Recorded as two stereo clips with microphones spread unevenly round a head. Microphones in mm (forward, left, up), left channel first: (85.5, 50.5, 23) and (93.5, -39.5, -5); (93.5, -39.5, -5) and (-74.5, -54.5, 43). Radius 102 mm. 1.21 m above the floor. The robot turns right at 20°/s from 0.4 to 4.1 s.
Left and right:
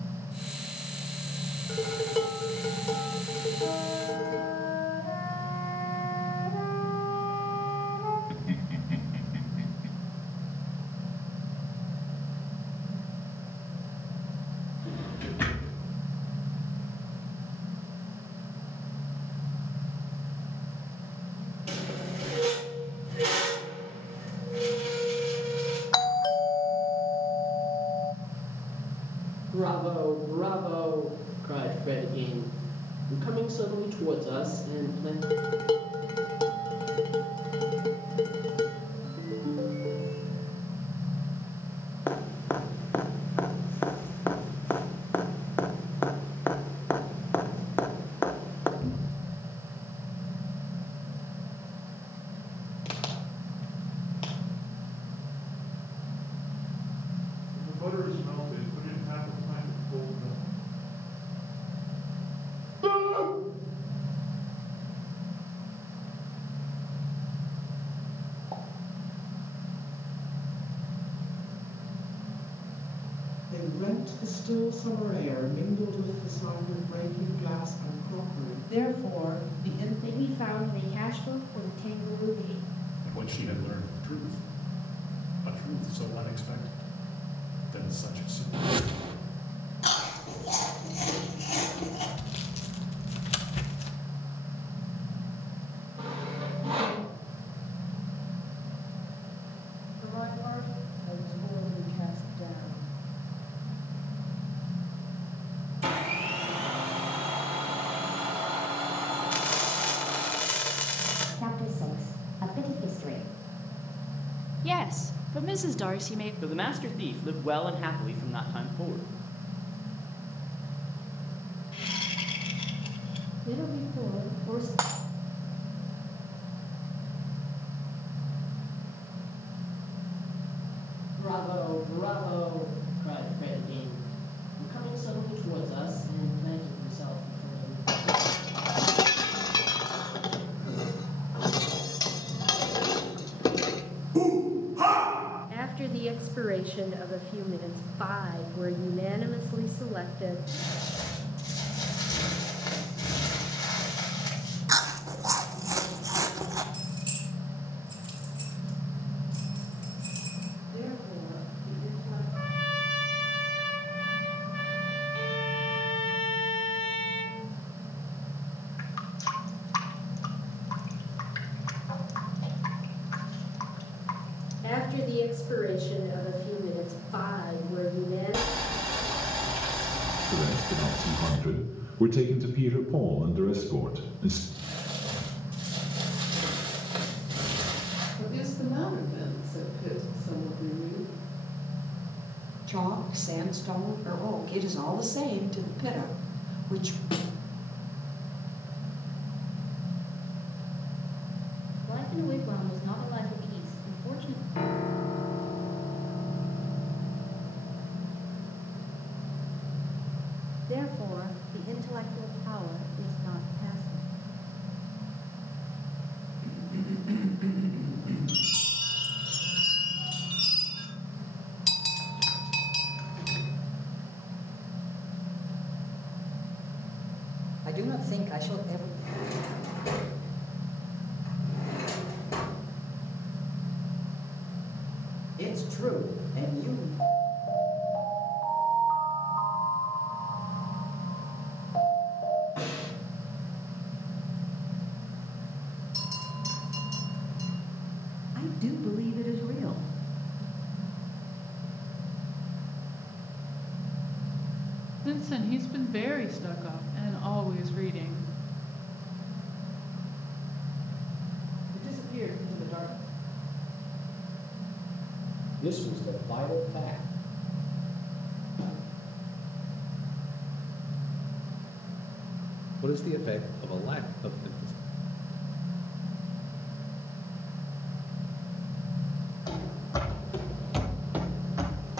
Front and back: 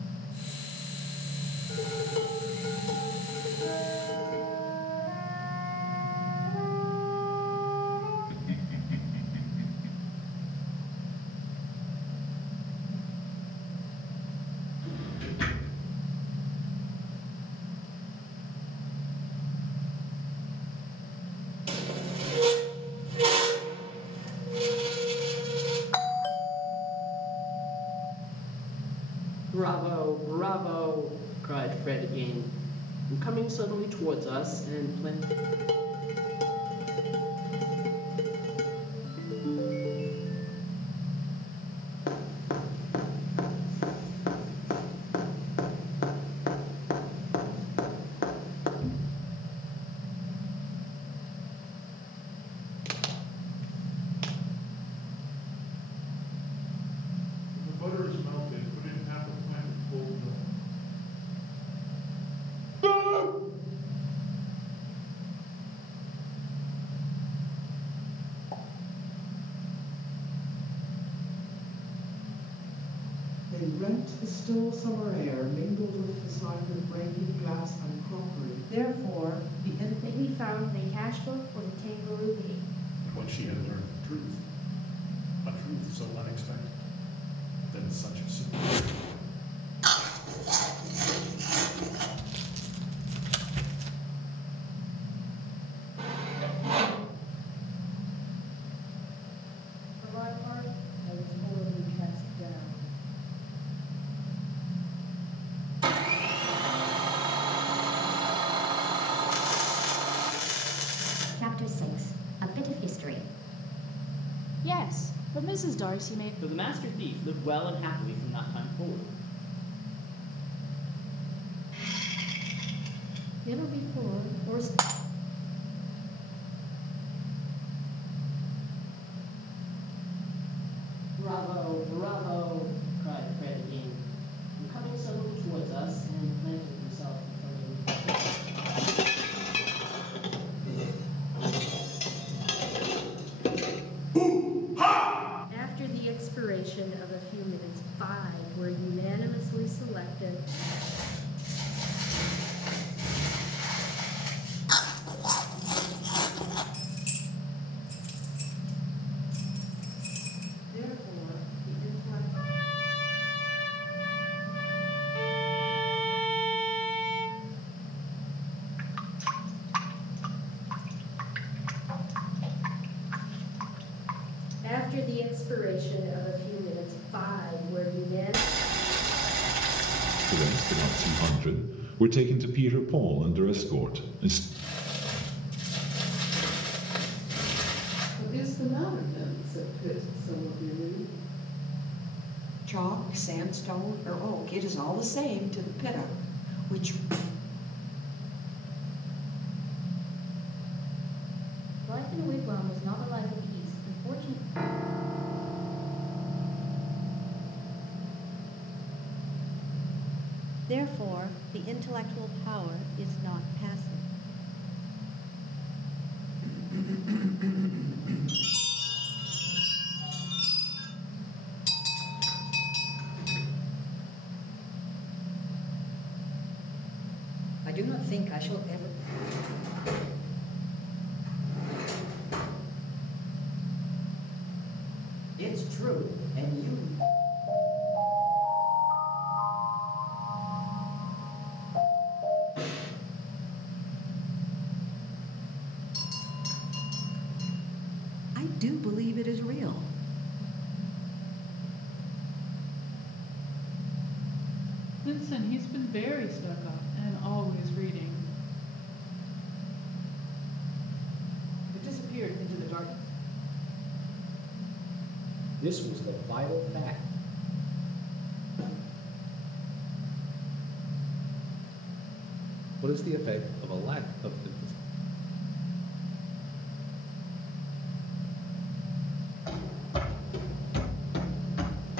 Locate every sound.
1.7 s dishes clattering: straight ahead, 3.5 m; by 4.5 s 45° left, 3.5 m
3.6 s a flute: 40° left, 4 m; by 8.2 s 50° left, 4 m
8.3 s laughter: 15° left, 1.9 m
14.8 s a drawer: 30° left, 5.5 m
21.7 s a squeak: 130° right, 1.8 m
25.9 s a doorbell: 50° left, 0.5 m
29.5 s a woman speaking: 70° right, 2.5 m
35.2 s dishes clattering: 60° left, 1.2 m
39.0 s a ringtone: 45° right, 1.7 m
42.1 s dripping: 20° left, 0.8 m
48.8 s a cupboard door: 120° left, 1.1 m
52.9 s a crack: 145° left, 0.8 m
57.5 s a man speaking: 40° right, 3.5 m
62.8 s a shout: 120° right, 1.6 m
68.5 s a pop: 45° right, 1.2 m
73.5 s a woman speaking: 80° left, 5 m
78.7 s a woman speaking: 90° left, 2.5 m
80.0 s a man speaking: 100° left, 0.9 m
83.0 s a man speaking: 60° left, 3 m
88.5 s a whoosh: 55° right, 0.9 m
89.8 s chewing: 140° left, 0.9 m
92.2 s sawing: 125° left, 0.5 m
96.0 s sawing: 120° right, 1.7 m
100.0 s a woman speaking: 65° left, 3 m
105.8 s a blender: 115° right, 2 m
109.3 s frying: 30° left, 1.7 m
111.4 s a woman speaking: 165° right, 1.4 m
114.6 s a woman speaking: 20° right, 0.6 m
116.4 s a man speaking: 10° right, 0.7 m
121.7 s a whoosh: 70° left, 1.4 m
123.5 s a woman speaking: 120° right, 1.7 m
124.8 s breaking glass: 155° right, 0.9 m
131.2 s a woman speaking: 75° left, 2 m
137.9 s dishes clattering: 70° left, 0.6 m
144.2 s a shout: 65° right, 0.7 m
145.5 s a woman speaking: 5° right, 0.8 m
150.5 s crumpling: 50° left, 4 m
154.7 s chewing: 50° right, 0.7 m
156.7 s keys jangling: 50° right, 4 m
160.7 s a woman speaking: 50° right, 3.5 m
162.3 s a trumpet: 5° right, 5.5 m
165.2 s a violin: 90° left, 1.5 m
168.8 s a running tap: 115° left, 0.6 m
174.6 s a woman speaking: 50° left, 4.5 m
178.3 s boiling: 145° right, 1.6 m
180.3 s a man speaking: 130° right, 0.7 m
184.5 s crumpling: 60° right, 2.5 m
188.2 s a woman speaking: 45° left, 6 m
192.7 s a woman speaking: 45° right, 2.5 m
197.1 s a snare drum: 95° left, 0.6 m
201.9 s a woman speaking: 110° left, 1.5 m
204.6 s a piano: 95° left, 0.8 m
210.7 s a woman speaking: 120° right, 0.5 m
216.4 s a cough: 105° right, 1.7 m
218.3 s a chime: 70° left, 4 m
221.7 s a bell: 10° left, 3 m
227.7 s a man speaking: 30° right, 1.4 m
229.0 s a drawer: 45° left, 6 m
235.4 s a man speaking: 35° left, 3.5 m
237.0 s an alarm: 45° left, 4.5 m
242.6 s a snare drum: 30° left, 5.5 m
245.9 s a bell: 25° right, 4.5 m
248.3 s a woman speaking: 140° right, 0.7 m
255.1 s a woman speaking: 10° right, 0.9 m
261.7 s a man speaking: 140° right, 1.3 m
265.6 s a man speaking: 135° left, 0.8 m
268.6 s a snare drum: 100° left, 2 m
272.8 s a man speaking: 125° left, 0.6 m
279.5 s running footsteps: 90° left, 2.5 m; by 282.0 s 35° right, 2.5 m